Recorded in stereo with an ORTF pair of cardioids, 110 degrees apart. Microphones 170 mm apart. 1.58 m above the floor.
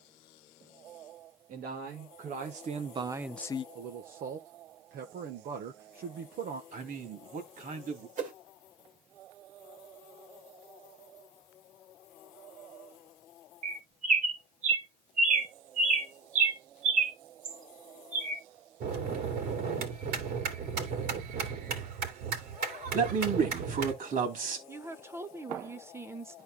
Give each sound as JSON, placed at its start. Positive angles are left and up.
{"t": 1.5, "sound": "a man speaking", "azimuth_deg": -60, "distance_m": 2.0}
{"t": 3.8, "sound": "a man speaking", "azimuth_deg": -60, "distance_m": 1.2}
{"t": 6.7, "sound": "a man speaking", "azimuth_deg": -55, "distance_m": 3.0}
{"t": 8.2, "sound": "a whoosh", "azimuth_deg": -50, "distance_m": 2.5}
{"t": 13.6, "sound": "a bird", "azimuth_deg": -50, "distance_m": 3.0}
{"t": 18.8, "sound": "a bell", "azimuth_deg": -70, "distance_m": 3.0}
{"t": 22.9, "sound": "a man speaking", "azimuth_deg": -55, "distance_m": 3.0}
{"t": 24.7, "sound": "a woman speaking", "azimuth_deg": -15, "distance_m": 0.8}